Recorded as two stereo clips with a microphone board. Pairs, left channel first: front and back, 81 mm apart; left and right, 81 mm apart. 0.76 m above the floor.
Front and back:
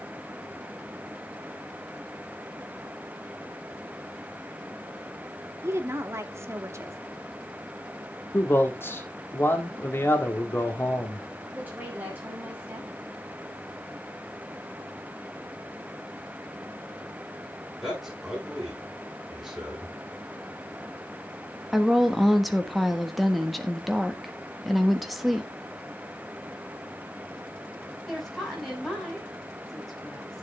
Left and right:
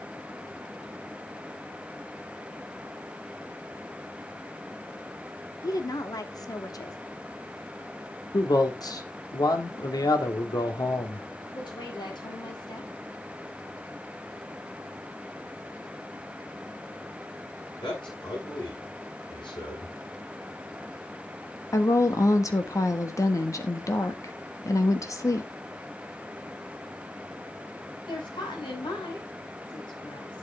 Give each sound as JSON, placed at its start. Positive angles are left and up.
{"t": 5.6, "sound": "a woman speaking", "azimuth_deg": 125, "distance_m": 1.2}
{"t": 8.3, "sound": "a man speaking", "azimuth_deg": 60, "distance_m": 1.6}
{"t": 11.5, "sound": "a woman speaking", "azimuth_deg": 115, "distance_m": 5.5}
{"t": 17.8, "sound": "a man speaking", "azimuth_deg": 90, "distance_m": 9.0}
{"t": 21.7, "sound": "a woman speaking", "azimuth_deg": 90, "distance_m": 1.3}
{"t": 28.1, "sound": "a woman speaking", "azimuth_deg": 90, "distance_m": 5.5}